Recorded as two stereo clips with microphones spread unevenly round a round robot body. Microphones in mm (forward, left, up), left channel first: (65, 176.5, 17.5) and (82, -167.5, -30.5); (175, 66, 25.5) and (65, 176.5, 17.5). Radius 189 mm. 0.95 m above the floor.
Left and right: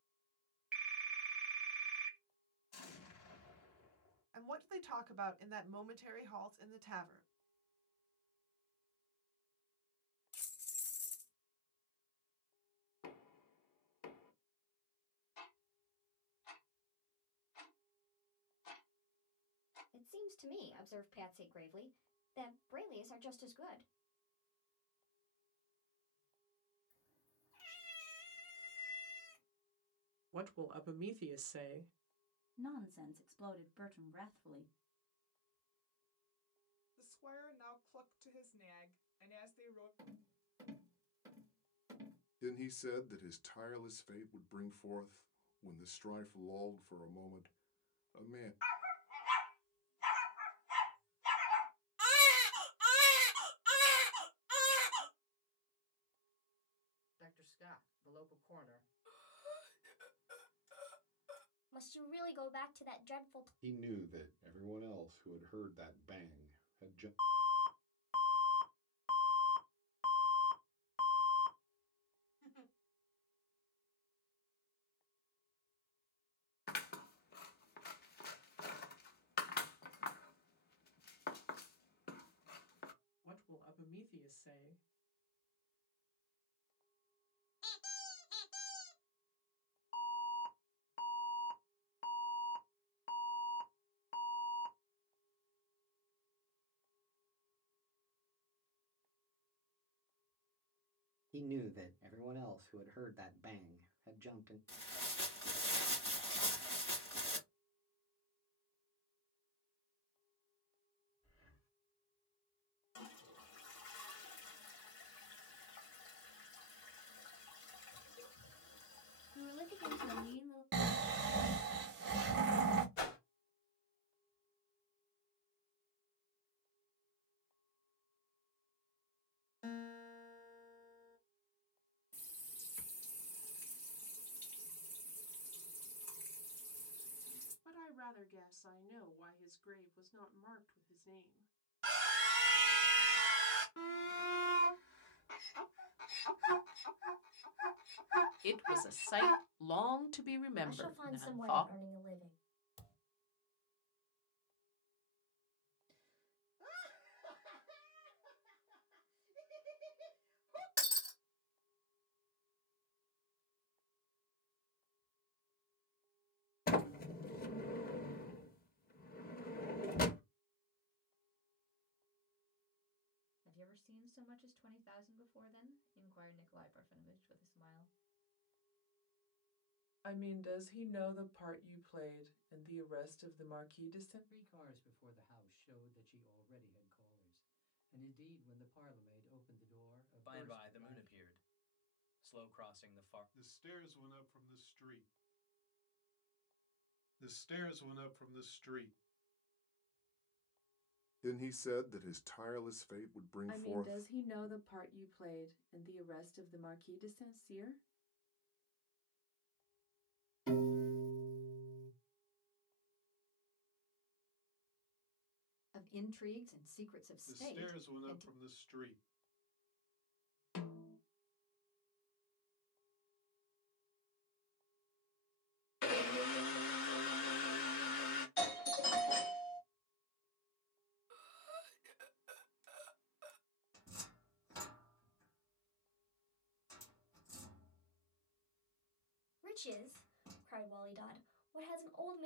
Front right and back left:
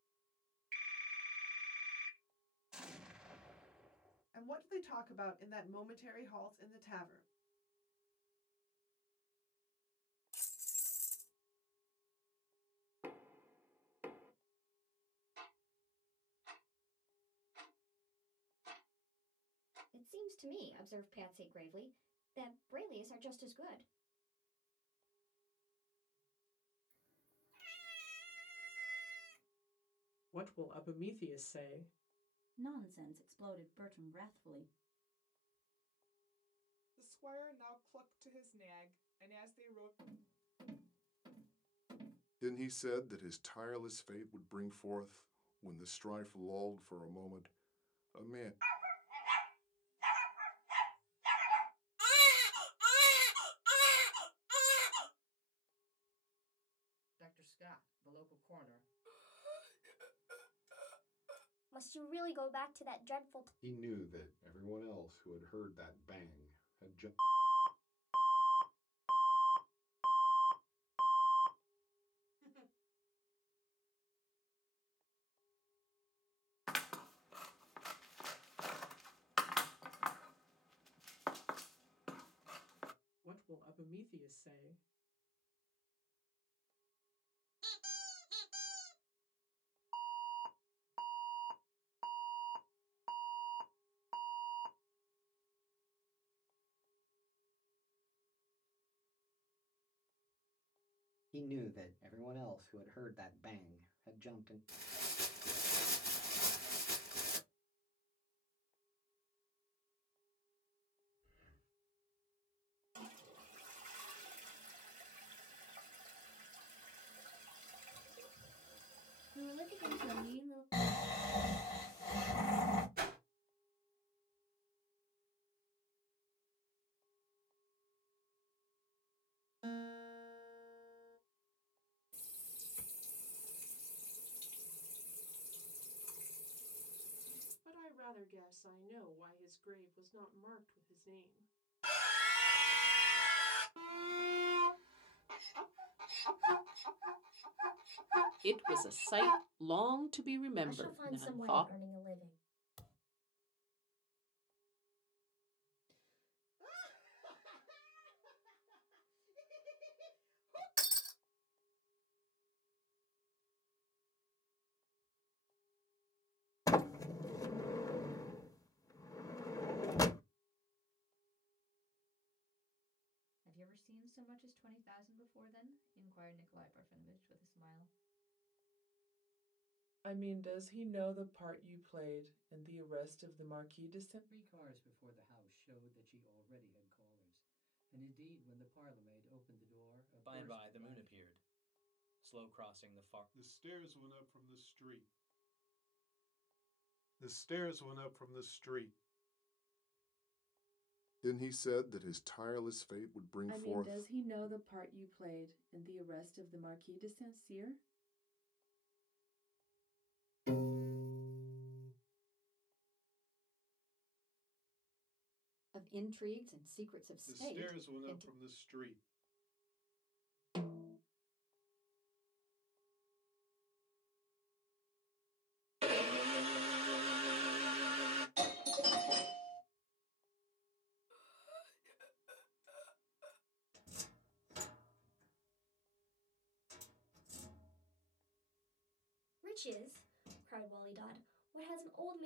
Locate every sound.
0.7 s a phone ringing: 170° right, 0.6 m
2.7 s an explosion: 55° left, 0.7 m
4.3 s a woman speaking: 60° right, 0.7 m
10.3 s keys jangling: 30° left, 0.9 m
13.0 s knocking: 55° left, 0.8 m
15.4 s ticking: 130° left, 1.2 m
19.9 s a woman speaking: 115° left, 1.2 m
26.9 s a cat meowing: 120° left, 1.6 m
30.3 s a woman speaking: 80° right, 0.6 m
32.6 s a woman speaking: 175° right, 1.2 m
37.0 s a woman speaking: 145° left, 1.2 m
40.0 s a rattle: 175° right, 0.7 m
42.4 s a man speaking: 45° left, 0.6 m
48.6 s a dog barking: 135° left, 1.2 m
52.0 s a baby crying: 175° right, 1.0 m
57.2 s a man speaking: 120° left, 1.8 m
59.0 s breathing: 170° left, 1.5 m
61.7 s a woman speaking: 30° left, 1.0 m
63.6 s a man speaking: 80° right, 0.6 m
67.2 s an alarm: 40° left, 1.1 m
72.4 s a giggle: 140° left, 1.4 m
76.7 s scissors: 40° left, 0.6 m
83.2 s a woman speaking: 155° left, 1.4 m
87.6 s a squeak: 115° left, 1.6 m
89.9 s an alarm: 120° left, 0.7 m
101.3 s a man speaking: 150° right, 0.5 m
104.7 s tearing paper: 170° left, 1.3 m
111.2 s breathing: 175° left, 1.6 m
113.0 s a toilet flushing: 105° left, 1.3 m
119.3 s a woman speaking: 125° left, 2 m
120.7 s snoring: 105° right, 0.6 m
123.0 s a whoosh: 120° left, 1.0 m
129.6 s a guitar: 110° left, 0.8 m
132.1 s a running tap: straight behind, 1.2 m
137.7 s a woman speaking: 165° left, 1.8 m
141.8 s a scream: 75° right, 1.0 m
143.8 s a shout: 150° left, 0.5 m
148.4 s a woman speaking: 80° left, 0.8 m
150.7 s a woman speaking: 140° left, 1.7 m
152.8 s a thud: 40° left, 0.9 m
155.9 s laughter: 175° left, 1.5 m
160.8 s breaking glass: 175° left, 1.9 m
166.7 s a sliding door: 30° left, 0.7 m
173.4 s a woman speaking: 175° left, 1.7 m
180.0 s a woman speaking: 105° left, 1.2 m
184.3 s a man speaking: 125° left, 1.9 m
190.2 s a man speaking: 80° left, 0.9 m
193.3 s a man speaking: 90° left, 1.2 m
197.2 s a man speaking: 30° left, 1.0 m
201.2 s a man speaking: 5° left, 0.5 m
203.5 s a woman speaking: 115° left, 1.6 m
210.5 s a piano: 175° left, 1.5 m
215.7 s a woman speaking: 95° left, 1.0 m
217.3 s a man speaking: 120° left, 1.3 m
220.6 s a snare drum: 75° left, 1.0 m
225.8 s a blender: 120° left, 1.0 m
228.4 s a doorbell: 150° left, 1.2 m
231.1 s breathing: 80° right, 0.6 m
233.7 s a cupboard door: 175° left, 1.3 m
239.4 s a woman speaking: 145° left, 1.6 m